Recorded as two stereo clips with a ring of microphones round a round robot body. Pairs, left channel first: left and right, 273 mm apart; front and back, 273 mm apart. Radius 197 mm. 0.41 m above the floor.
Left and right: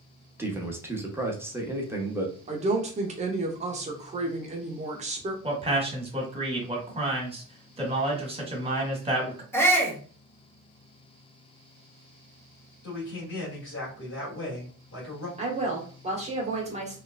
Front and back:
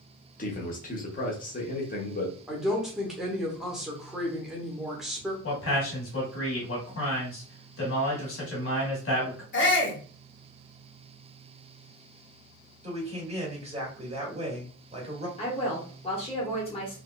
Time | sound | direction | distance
0.4 | a man speaking | 15° right | 1.0 m
2.5 | a woman speaking | 95° right | 0.8 m
5.4 | a man speaking | 25° right | 1.5 m
9.5 | a shout | 10° left | 1.2 m
12.8 | a man speaking | 120° left | 2 m
15.4 | a woman speaking | 50° right | 1.4 m